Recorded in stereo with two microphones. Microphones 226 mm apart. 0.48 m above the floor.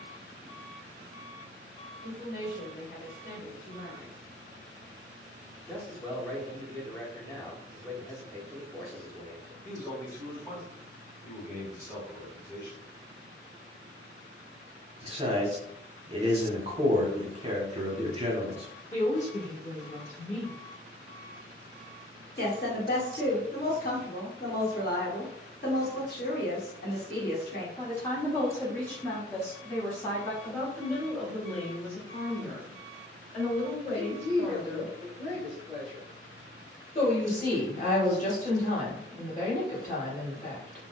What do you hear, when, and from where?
2.0 s a woman speaking: 55° left (ahead or behind), 1.7 m
5.7 s a man speaking: 15° left (ahead or behind), 0.8 m
9.6 s a man speaking: 10° left (ahead or behind), 1.1 m
15.0 s a man speaking: 25° right (ahead or behind), 0.9 m
18.9 s a woman speaking: 30° left (ahead or behind), 0.9 m
22.4 s a woman speaking: 45° left (ahead or behind), 1.3 m
27.8 s a woman speaking: 10° left (ahead or behind), 0.9 m
30.4 s a woman speaking: 35° left (ahead or behind), 1.9 m
33.9 s a woman speaking: 30° left (ahead or behind), 1.7 m
37.0 s a woman speaking: 35° left (ahead or behind), 1.8 m